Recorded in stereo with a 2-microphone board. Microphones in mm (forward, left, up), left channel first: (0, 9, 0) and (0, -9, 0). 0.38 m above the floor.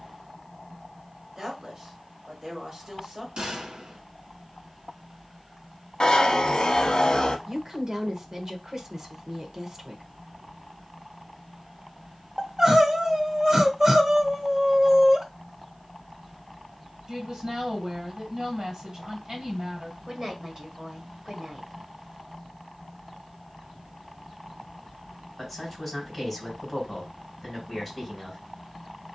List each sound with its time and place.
1.4 s a woman speaking: 35° right (ahead or behind), 1.5 m
3.4 s a gunshot: 75° right (ahead or behind), 1.3 m
6.0 s a zipper: 60° left (ahead or behind), 0.7 m
7.5 s a woman speaking: 30° right (ahead or behind), 0.9 m
12.4 s crying: 25° right (ahead or behind), 0.8 m
17.1 s a woman speaking: 40° right (ahead or behind), 1.9 m
20.1 s a woman speaking: 35° right (ahead or behind), 1.8 m
25.4 s a man speaking: centre (ahead or behind), 1.8 m